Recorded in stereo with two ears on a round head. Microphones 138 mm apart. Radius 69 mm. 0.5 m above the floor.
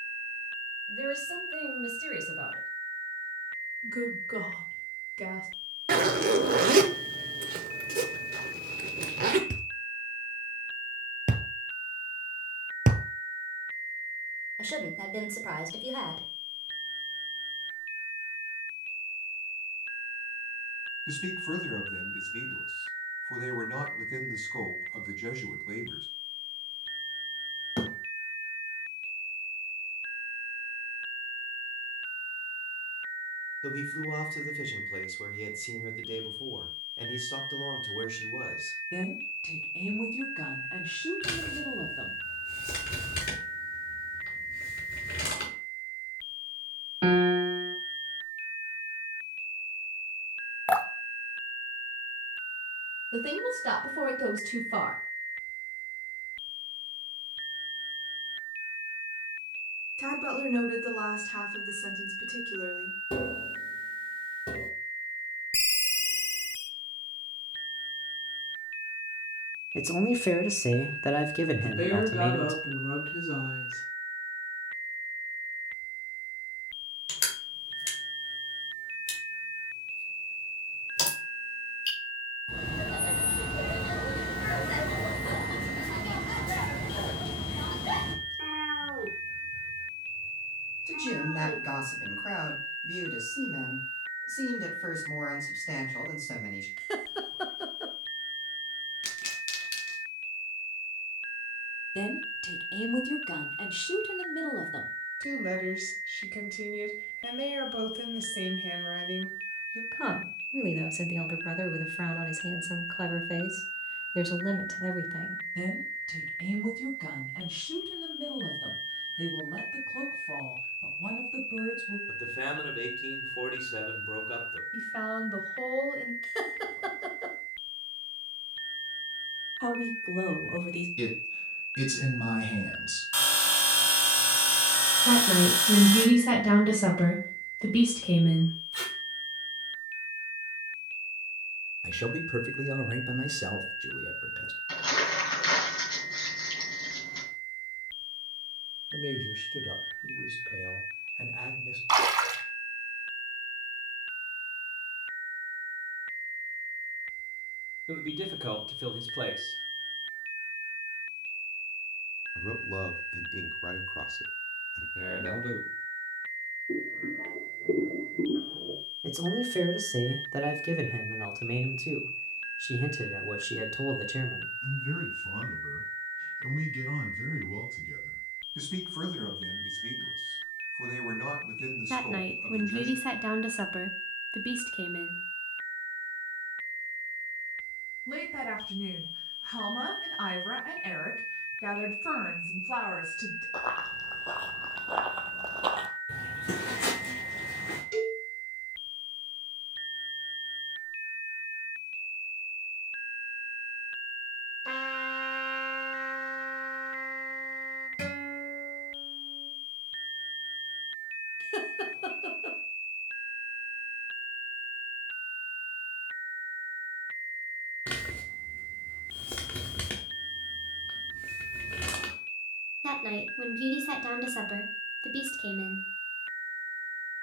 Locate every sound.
0.9 s a woman speaking: 65° right (ahead or behind), 2.5 m
3.8 s a woman speaking: 50° right (ahead or behind), 1.7 m
5.9 s a zipper: 60° right (ahead or behind), 1.0 m
9.5 s a thud: 55° right (ahead or behind), 0.8 m
14.6 s a woman speaking: 15° right (ahead or behind), 1.9 m
21.1 s a man speaking: 5° left (ahead or behind), 3 m
27.8 s a thud: 45° left (ahead or behind), 1.6 m
33.6 s a man speaking: 40° left (ahead or behind), 1.4 m
38.9 s a woman speaking: 10° left (ahead or behind), 1.4 m
41.2 s a man speaking: 65° left (ahead or behind), 4.5 m
47.0 s a piano: 40° right (ahead or behind), 0.9 m
50.7 s dripping: 10° left (ahead or behind), 0.5 m
53.1 s a woman speaking: 55° right (ahead or behind), 2 m
60.0 s a woman speaking: 15° left (ahead or behind), 4.5 m
63.1 s tapping: 35° left (ahead or behind), 0.8 m
65.5 s a ringtone: 15° left (ahead or behind), 0.7 m
69.8 s a man speaking: 15° left (ahead or behind), 0.7 m
71.5 s a woman speaking: 60° left (ahead or behind), 4.5 m
77.1 s crushing: 50° left (ahead or behind), 2.5 m
82.5 s laughter: 35° left (ahead or behind), 3 m
88.2 s a cat meowing: 80° right, 3 m
90.9 s a man speaking: 20° left (ahead or behind), 3.5 m
96.8 s laughter: centre (ahead or behind), 1.0 m
99.0 s a pop: 65° left (ahead or behind), 2 m
102.0 s a woman speaking: 35° left (ahead or behind), 1.0 m
105.2 s a woman speaking: 65° right (ahead or behind), 2.5 m
109.9 s a woman speaking: centre (ahead or behind), 1.4 m
115.5 s a woman speaking: 30° left (ahead or behind), 4.5 m
122.1 s a man speaking: 40° left (ahead or behind), 1.8 m
124.7 s a woman speaking: 5° right (ahead or behind), 2 m
126.2 s laughter: centre (ahead or behind), 1.6 m
129.6 s a woman speaking: 40° left (ahead or behind), 1.3 m
131.0 s a man speaking: 45° left (ahead or behind), 3 m
133.1 s a bell: 15° left (ahead or behind), 2.5 m
135.1 s a woman speaking: 25° left (ahead or behind), 2.5 m
138.7 s tape being pulled: 20° left (ahead or behind), 4.5 m
141.8 s a man speaking: 25° right (ahead or behind), 1.2 m
144.7 s crumpling: 30° left (ahead or behind), 3.5 m
148.9 s a man speaking: 5° left (ahead or behind), 3.5 m
151.9 s a splash: 25° right (ahead or behind), 0.8 m
157.9 s a man speaking: 30° right (ahead or behind), 1.4 m
162.3 s a man speaking: 25° left (ahead or behind), 0.7 m
164.9 s a man speaking: 50° left (ahead or behind), 1.5 m
166.7 s boiling: 60° left (ahead or behind), 4.5 m
169.0 s a man speaking: 20° right (ahead or behind), 1.1 m
174.6 s a man speaking: 55° left (ahead or behind), 5 m
178.6 s a man speaking: 25° left (ahead or behind), 4 m
181.9 s a woman speaking: 10° right (ahead or behind), 0.7 m
188.1 s a woman speaking: 5° left (ahead or behind), 3.5 m
193.5 s running footsteps: 30° left (ahead or behind), 1.6 m; by 195.9 s 40° right (ahead or behind), 1.0 m
196.1 s footsteps: 75° left (ahead or behind), 3 m; by 197.8 s 80° left, 2.5 m
197.9 s a cowbell: 65° right (ahead or behind), 2 m
204.7 s a trumpet: centre (ahead or behind), 1.4 m
208.0 s a guitar: 70° left (ahead or behind), 3.5 m
211.4 s laughter: 40° left (ahead or behind), 1.4 m
217.9 s a man speaking: 10° left (ahead or behind), 1.0 m
222.8 s a woman speaking: 30° right (ahead or behind), 1.5 m